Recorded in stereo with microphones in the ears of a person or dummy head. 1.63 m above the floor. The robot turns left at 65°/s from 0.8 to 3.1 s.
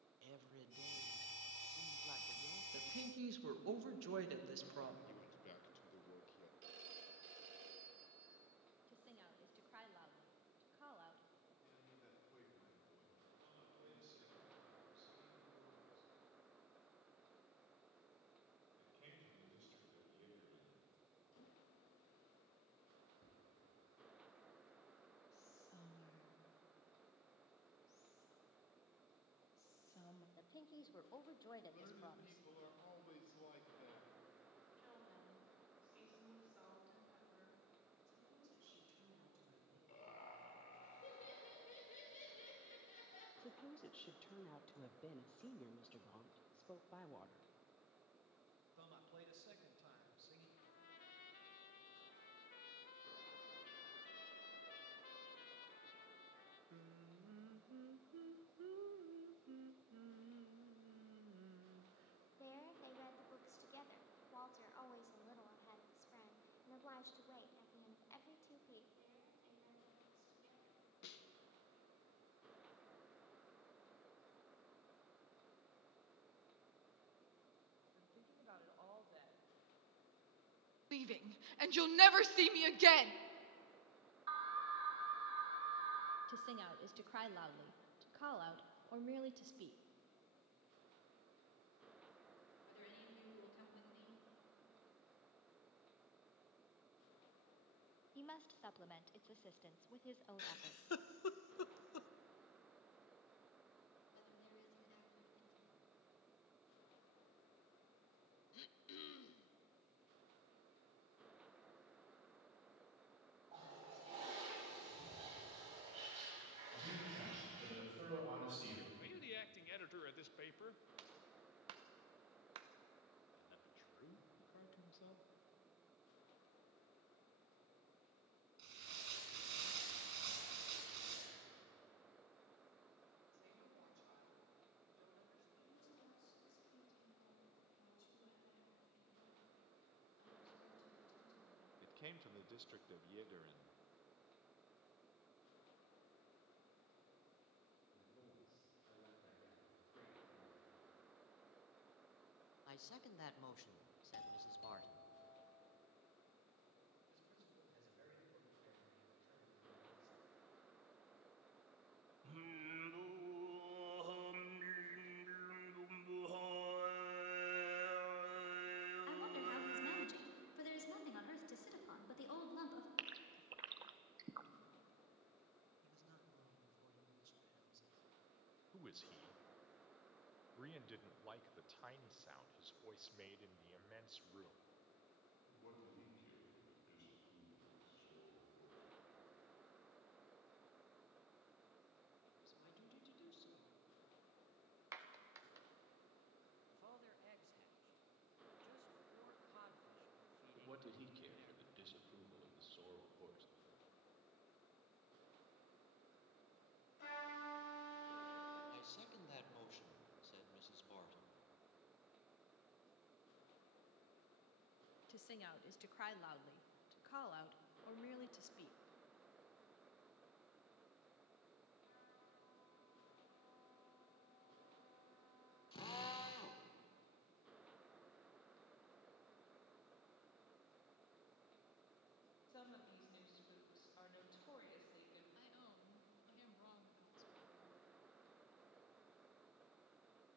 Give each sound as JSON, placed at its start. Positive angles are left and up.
{"t": 0.2, "sound": "a woman speaking", "azimuth_deg": -95, "distance_m": 1.0}
{"t": 2.7, "sound": "a woman speaking", "side_deg": -75, "distance_m": 1.9}
{"t": 5.1, "sound": "a man speaking", "side_deg": 40, "distance_m": 1.0}
{"t": 6.6, "sound": "a phone ringing", "side_deg": -65, "distance_m": 3.5}
{"t": 8.9, "sound": "a woman speaking", "side_deg": -5, "distance_m": 1.0}
{"t": 11.6, "sound": "a man speaking", "side_deg": 5, "distance_m": 3.5}
{"t": 13.4, "sound": "a man speaking", "side_deg": -85, "distance_m": 6.5}
{"t": 18.8, "sound": "a man speaking", "side_deg": -40, "distance_m": 6.5}
{"t": 21.3, "sound": "a drawer", "side_deg": 85, "distance_m": 7.5}
{"t": 25.3, "sound": "whispering", "side_deg": 15, "distance_m": 1.0}
{"t": 30.4, "sound": "a woman speaking", "side_deg": 15, "distance_m": 0.9}
{"t": 31.7, "sound": "a man speaking", "side_deg": 40, "distance_m": 2.5}
{"t": 34.8, "sound": "a woman speaking", "side_deg": -5, "distance_m": 6.5}
{"t": 38.1, "sound": "a woman speaking", "side_deg": -75, "distance_m": 9.5}
{"t": 39.9, "sound": "laughter", "side_deg": 40, "distance_m": 5.0}
{"t": 43.4, "sound": "a woman speaking", "side_deg": 5, "distance_m": 0.6}
{"t": 48.8, "sound": "a man speaking", "side_deg": -70, "distance_m": 2.0}
{"t": 50.6, "sound": "a trumpet", "side_deg": 45, "distance_m": 1.9}
{"t": 56.7, "sound": "singing", "side_deg": -75, "distance_m": 0.6}
{"t": 62.4, "sound": "a woman speaking", "side_deg": 15, "distance_m": 1.1}
{"t": 69.0, "sound": "a woman speaking", "side_deg": -50, "distance_m": 5.0}
{"t": 71.0, "sound": "a snare drum", "side_deg": 65, "distance_m": 1.6}
{"t": 77.8, "sound": "a woman speaking", "side_deg": -30, "distance_m": 1.7}
{"t": 80.9, "sound": "a shout", "side_deg": -70, "distance_m": 0.6}
{"t": 84.3, "sound": "an alarm", "side_deg": -30, "distance_m": 3.5}
{"t": 86.3, "sound": "a woman speaking", "side_deg": -70, "distance_m": 0.7}
{"t": 92.7, "sound": "a woman speaking", "side_deg": 85, "distance_m": 5.0}
{"t": 98.2, "sound": "a woman speaking", "side_deg": 5, "distance_m": 0.6}
{"t": 100.4, "sound": "a giggle", "side_deg": 90, "distance_m": 0.6}
{"t": 104.1, "sound": "a woman speaking", "side_deg": 65, "distance_m": 4.5}
{"t": 108.5, "sound": "throat clearing", "side_deg": 75, "distance_m": 0.7}
{"t": 113.5, "sound": "a toilet flushing", "side_deg": -35, "distance_m": 8.5}
{"t": 116.7, "sound": "a man speaking", "side_deg": -40, "distance_m": 9.5}
{"t": 119.0, "sound": "a man speaking", "side_deg": 55, "distance_m": 0.6}
{"t": 121.0, "sound": "a clap", "side_deg": -35, "distance_m": 0.9}
{"t": 123.4, "sound": "a man speaking", "side_deg": 65, "distance_m": 1.6}
{"t": 128.6, "sound": "tearing paper", "side_deg": -65, "distance_m": 8.5}
{"t": 133.3, "sound": "a woman speaking", "side_deg": -60, "distance_m": 4.0}
{"t": 135.6, "sound": "a woman speaking", "side_deg": 85, "distance_m": 9.5}
{"t": 141.8, "sound": "a man speaking", "side_deg": -30, "distance_m": 0.7}
{"t": 147.9, "sound": "a man speaking", "side_deg": 20, "distance_m": 2.5}
{"t": 152.7, "sound": "a man speaking", "side_deg": 65, "distance_m": 0.7}
{"t": 154.1, "sound": "a doorbell", "side_deg": 55, "distance_m": 5.0}
{"t": 157.1, "sound": "a man speaking", "side_deg": -70, "distance_m": 7.0}
{"t": 162.2, "sound": "singing", "side_deg": -35, "distance_m": 1.1}
{"t": 169.1, "sound": "a woman speaking", "side_deg": 70, "distance_m": 2.5}
{"t": 173.0, "sound": "a gasp", "side_deg": -30, "distance_m": 0.9}
{"t": 175.8, "sound": "a man speaking", "side_deg": -85, "distance_m": 2.0}
{"t": 178.7, "sound": "a man speaking", "side_deg": -10, "distance_m": 0.6}
{"t": 185.5, "sound": "a man speaking", "side_deg": 55, "distance_m": 6.5}
{"t": 192.2, "sound": "a woman speaking", "side_deg": 65, "distance_m": 3.0}
{"t": 194.9, "sound": "a clap", "side_deg": -20, "distance_m": 1.5}
{"t": 196.7, "sound": "a man speaking", "side_deg": -50, "distance_m": 0.9}
{"t": 200.6, "sound": "a man speaking", "side_deg": -25, "distance_m": 2.0}
{"t": 207.0, "sound": "a trumpet", "side_deg": 50, "distance_m": 8.0}
{"t": 208.7, "sound": "a man speaking", "side_deg": 35, "distance_m": 1.7}
{"t": 215.1, "sound": "a woman speaking", "side_deg": 45, "distance_m": 0.7}
{"t": 221.8, "sound": "a trumpet", "side_deg": 80, "distance_m": 6.5}
{"t": 225.7, "sound": "a drill", "side_deg": 25, "distance_m": 1.4}
{"t": 232.5, "sound": "a woman speaking", "side_deg": 25, "distance_m": 3.0}
{"t": 235.3, "sound": "a woman speaking", "side_deg": 75, "distance_m": 2.0}